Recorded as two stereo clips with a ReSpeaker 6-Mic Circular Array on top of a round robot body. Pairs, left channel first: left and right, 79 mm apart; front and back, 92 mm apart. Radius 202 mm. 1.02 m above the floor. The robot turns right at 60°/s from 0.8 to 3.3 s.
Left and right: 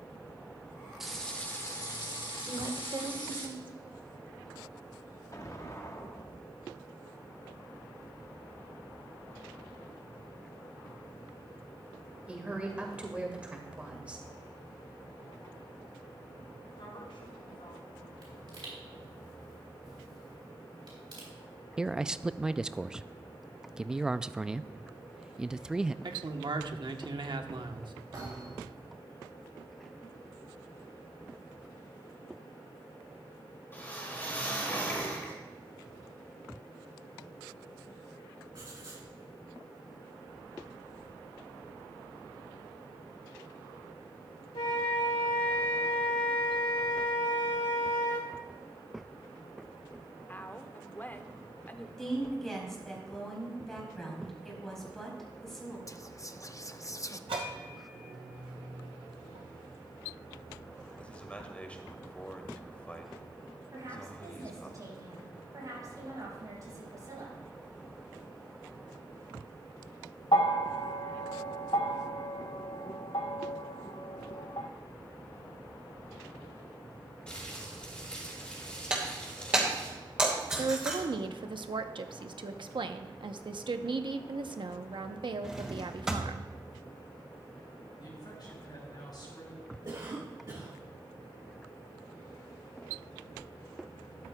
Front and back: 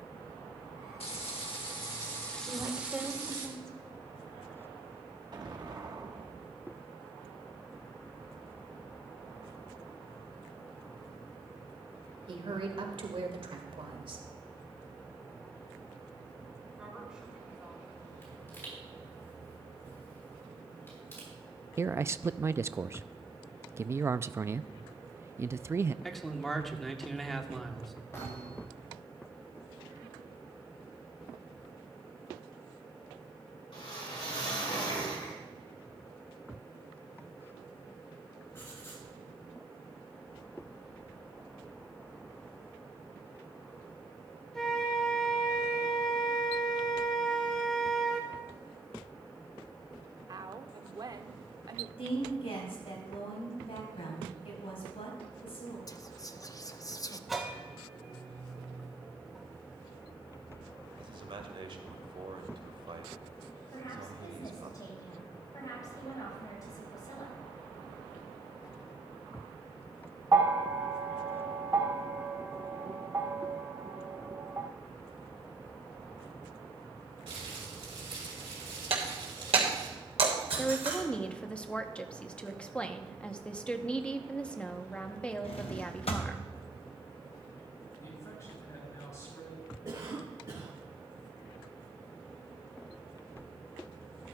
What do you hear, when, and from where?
1.0 s frying: 5° right, 1.6 m; by 3.5 s 135° left, 1.6 m
2.5 s a woman speaking: 130° right, 1.5 m; by 3.7 s 80° right, 1.5 m
5.3 s an explosion: 140° left, 1.3 m
12.3 s a woman speaking: 165° right, 2 m
16.8 s a woman speaking: 100° left, 4 m
18.2 s a pop: 65° right, 3.5 m
21.8 s a man speaking: 160° right, 0.5 m
26.0 s a man speaking: 85° right, 1.2 m
28.1 s a thud: 60° right, 3.5 m
33.7 s a whoosh: 25° left, 3 m
38.5 s writing: 60° right, 3 m
44.5 s a flute: 85° left, 2.5 m
50.3 s a woman speaking: 150° left, 1.0 m
52.0 s a woman speaking: 5° left, 4 m
55.9 s whispering: 45° left, 0.8 m
57.3 s a bell: 90° right, 0.6 m
61.0 s a man speaking: 165° left, 1.7 m
63.7 s a woman speaking: 45° right, 5.5 m
70.3 s a bell: 115° left, 0.5 m
77.3 s crumpling: 165° left, 3.5 m
78.9 s breaking glass: 165° right, 1.3 m
80.6 s a woman speaking: 80° right, 0.9 m
85.4 s a drawer: 10° right, 0.9 m
88.0 s a man speaking: 55° left, 5.5 m
89.8 s a cough: 130° right, 1.7 m